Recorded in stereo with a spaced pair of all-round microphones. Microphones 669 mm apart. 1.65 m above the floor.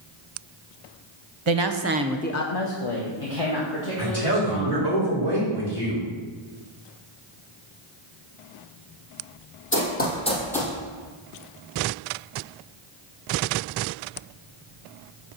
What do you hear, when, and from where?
1.5 s a woman speaking: 45° right (ahead or behind), 0.8 m; by 5.0 s 60° left (ahead or behind), 3 m
4.0 s a man speaking: 35° left (ahead or behind), 4.5 m
9.7 s running footsteps: 15° left (ahead or behind), 2.5 m; by 10.7 s centre (ahead or behind), 2 m